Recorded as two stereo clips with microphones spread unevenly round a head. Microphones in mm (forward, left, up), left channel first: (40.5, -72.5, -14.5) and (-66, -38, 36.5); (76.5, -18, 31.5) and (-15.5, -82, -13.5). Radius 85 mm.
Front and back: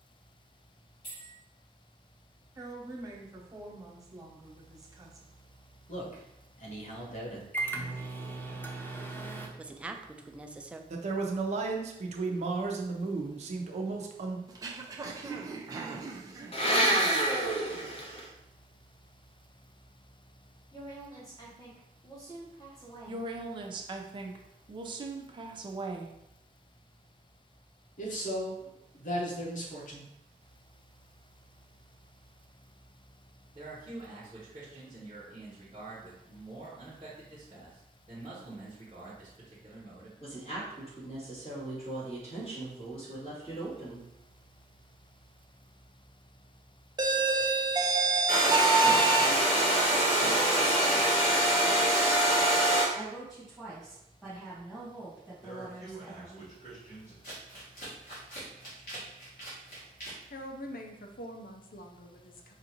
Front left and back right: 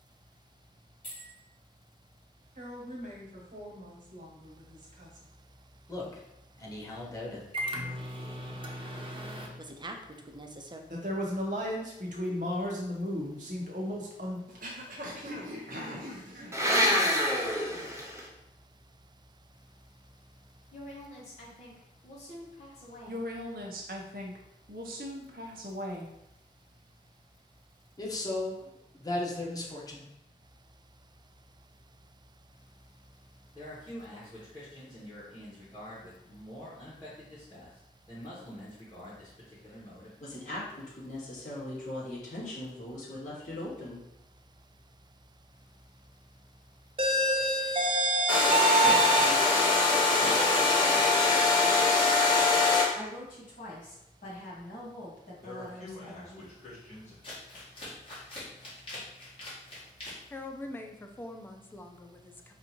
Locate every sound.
1.0 s a bell: 45° left, 2 m
2.5 s a woman speaking: 140° right, 1.1 m
5.9 s a man speaking: 25° right, 1.2 m
7.5 s a microwave: 95° right, 0.7 m
9.6 s a woman speaking: 110° right, 0.5 m
10.9 s a man speaking: 175° left, 0.7 m
14.5 s throat clearing: 175° left, 0.5 m
16.5 s a blender: 60° right, 0.9 m
20.7 s a woman speaking: 55° left, 1.1 m
23.1 s a woman speaking: 175° right, 0.6 m
28.0 s a man speaking: 20° right, 1.0 m
33.5 s a man speaking: 105° left, 1.0 m
40.2 s a woman speaking: 25° left, 1.7 m
47.0 s a doorbell: 135° right, 0.5 m
48.3 s a hair dryer: 10° left, 1.0 m
52.9 s a woman speaking: 70° left, 1.4 m
55.4 s a man speaking: 35° left, 2 m
57.2 s crumpling: 10° left, 1.8 m
60.3 s a woman speaking: 20° right, 0.5 m